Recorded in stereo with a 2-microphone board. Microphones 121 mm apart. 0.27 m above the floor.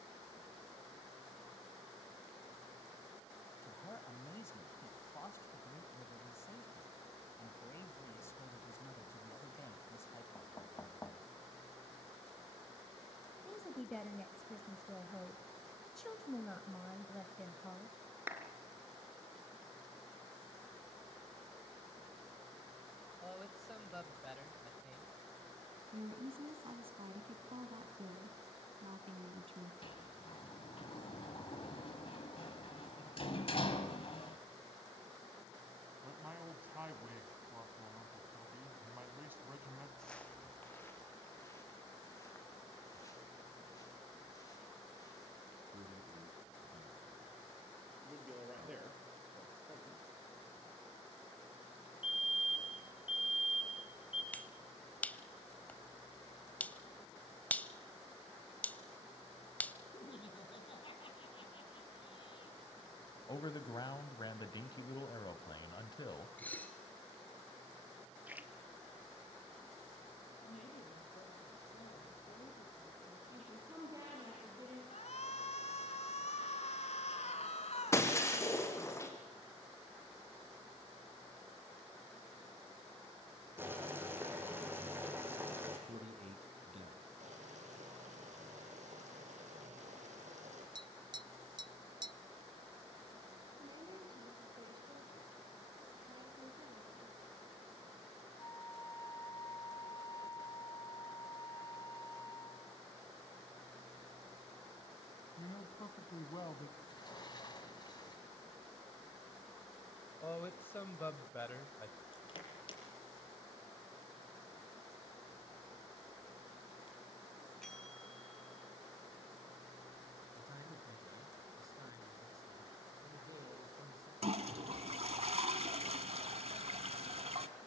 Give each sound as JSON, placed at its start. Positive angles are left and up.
{"t": 3.6, "sound": "a man speaking", "side_deg": 20, "distance_m": 1.4}
{"t": 10.3, "sound": "knocking", "side_deg": 25, "distance_m": 1.0}
{"t": 13.4, "sound": "a woman speaking", "side_deg": 5, "distance_m": 1.1}
{"t": 18.3, "sound": "a clap", "side_deg": -20, "distance_m": 3.0}
{"t": 23.2, "sound": "a man speaking", "side_deg": 0, "distance_m": 1.1}
{"t": 25.9, "sound": "a woman speaking", "side_deg": -50, "distance_m": 2.5}
{"t": 29.8, "sound": "a sliding door", "side_deg": 50, "distance_m": 2.5}
{"t": 36.0, "sound": "a man speaking", "side_deg": -15, "distance_m": 2.5}
{"t": 40.0, "sound": "footsteps", "side_deg": 5, "distance_m": 1.0}
{"t": 45.7, "sound": "a man speaking", "side_deg": -60, "distance_m": 2.5}
{"t": 48.0, "sound": "a man speaking", "side_deg": -5, "distance_m": 5.0}
{"t": 52.0, "sound": "a fire alarm", "side_deg": 50, "distance_m": 9.5}
{"t": 54.3, "sound": "a finger snap", "side_deg": 15, "distance_m": 1.0}
{"t": 59.9, "sound": "laughter", "side_deg": 45, "distance_m": 2.5}
{"t": 63.3, "sound": "a man speaking", "side_deg": 35, "distance_m": 1.5}
{"t": 66.4, "sound": "dishes clattering", "side_deg": 15, "distance_m": 2.5}
{"t": 68.3, "sound": "a splash", "side_deg": -15, "distance_m": 1.4}
{"t": 70.4, "sound": "a woman speaking", "side_deg": 60, "distance_m": 8.5}
{"t": 73.3, "sound": "a woman speaking", "side_deg": -25, "distance_m": 7.0}
{"t": 74.9, "sound": "a shout", "side_deg": 65, "distance_m": 3.0}
{"t": 77.9, "sound": "breaking glass", "side_deg": 25, "distance_m": 5.0}
{"t": 83.6, "sound": "boiling", "side_deg": -20, "distance_m": 5.0}
{"t": 85.9, "sound": "a man speaking", "side_deg": -65, "distance_m": 2.5}
{"t": 87.2, "sound": "boiling", "side_deg": -80, "distance_m": 5.0}
{"t": 90.8, "sound": "tapping", "side_deg": -35, "distance_m": 0.7}
{"t": 93.6, "sound": "a woman speaking", "side_deg": -35, "distance_m": 5.5}
{"t": 98.4, "sound": "a flute", "side_deg": 30, "distance_m": 0.9}
{"t": 105.4, "sound": "a man speaking", "side_deg": 35, "distance_m": 1.8}
{"t": 106.8, "sound": "a sliding door", "side_deg": 35, "distance_m": 1.9}
{"t": 110.2, "sound": "a man speaking", "side_deg": 15, "distance_m": 1.0}
{"t": 112.1, "sound": "crushing", "side_deg": 45, "distance_m": 6.0}
{"t": 117.6, "sound": "a bell", "side_deg": 5, "distance_m": 1.8}
{"t": 120.3, "sound": "a man speaking", "side_deg": -30, "distance_m": 4.5}
{"t": 124.2, "sound": "a toilet flushing", "side_deg": -60, "distance_m": 1.8}